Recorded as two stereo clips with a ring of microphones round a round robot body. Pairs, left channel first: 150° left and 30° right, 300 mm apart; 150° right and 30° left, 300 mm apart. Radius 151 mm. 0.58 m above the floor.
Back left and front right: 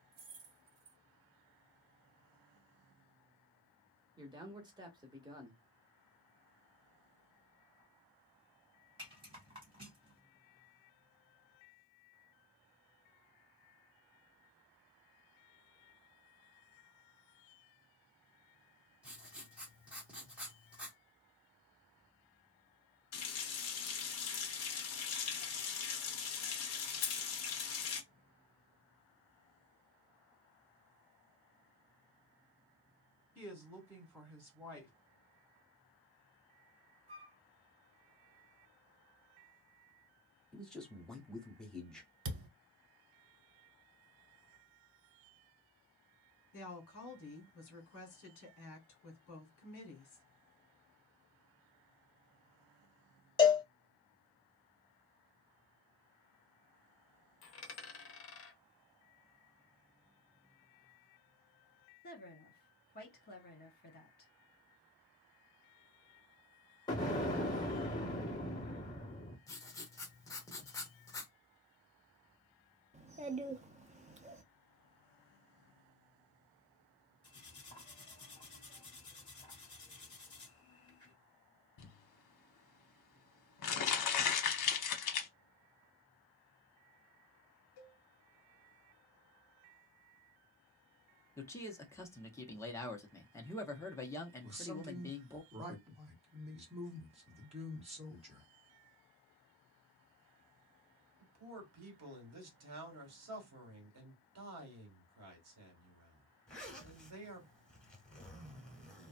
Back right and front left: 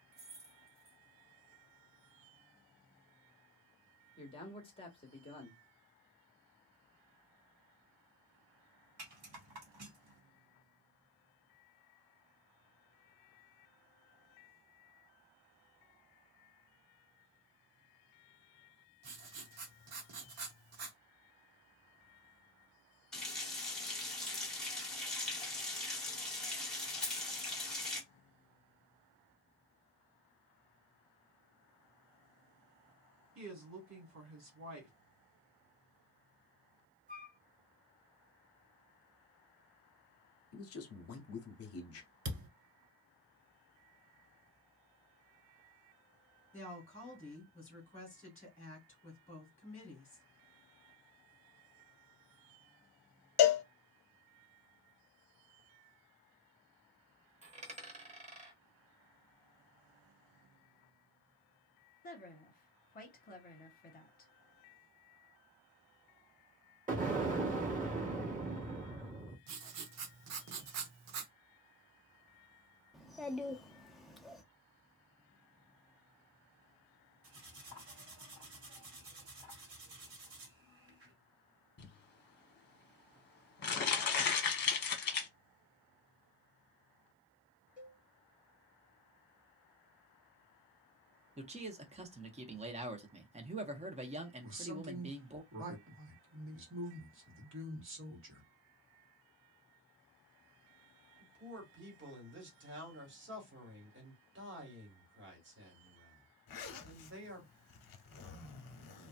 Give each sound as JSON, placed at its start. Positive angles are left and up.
{"t": 0.1, "sound": "keys jangling", "azimuth_deg": -30, "distance_m": 1.1}
{"t": 4.2, "sound": "a man speaking", "azimuth_deg": -95, "distance_m": 1.1}
{"t": 9.0, "sound": "a rattle", "azimuth_deg": 40, "distance_m": 1.5}
{"t": 19.0, "sound": "writing", "azimuth_deg": 55, "distance_m": 1.1}
{"t": 23.1, "sound": "a running tap", "azimuth_deg": 120, "distance_m": 0.9}
{"t": 27.0, "sound": "keys jangling", "azimuth_deg": 125, "distance_m": 0.7}
{"t": 33.4, "sound": "a woman speaking", "azimuth_deg": 65, "distance_m": 2.0}
{"t": 37.1, "sound": "a flute", "azimuth_deg": 15, "distance_m": 0.9}
{"t": 40.5, "sound": "a man speaking", "azimuth_deg": -125, "distance_m": 1.0}
{"t": 42.2, "sound": "a thud", "azimuth_deg": -15, "distance_m": 1.2}
{"t": 46.5, "sound": "a woman speaking", "azimuth_deg": 125, "distance_m": 1.8}
{"t": 53.4, "sound": "a cowbell", "azimuth_deg": -135, "distance_m": 0.6}
{"t": 57.4, "sound": "a dropped coin", "azimuth_deg": 100, "distance_m": 1.0}
{"t": 62.0, "sound": "a woman speaking", "azimuth_deg": 175, "distance_m": 1.2}
{"t": 66.9, "sound": "an explosion", "azimuth_deg": 80, "distance_m": 1.4}
{"t": 69.5, "sound": "writing", "azimuth_deg": 70, "distance_m": 0.6}
{"t": 72.9, "sound": "a child speaking", "azimuth_deg": -60, "distance_m": 0.6}
{"t": 77.2, "sound": "cutlery clinking", "azimuth_deg": 75, "distance_m": 1.4}
{"t": 81.8, "sound": "crumpling", "azimuth_deg": 155, "distance_m": 0.9}
{"t": 87.8, "sound": "a cowbell", "azimuth_deg": 115, "distance_m": 0.9}
{"t": 91.4, "sound": "a man speaking", "azimuth_deg": 80, "distance_m": 0.6}
{"t": 94.4, "sound": "a man speaking", "azimuth_deg": 30, "distance_m": 1.2}
{"t": 101.2, "sound": "a man speaking", "azimuth_deg": -15, "distance_m": 1.4}
{"t": 106.5, "sound": "a zipper", "azimuth_deg": -120, "distance_m": 0.8}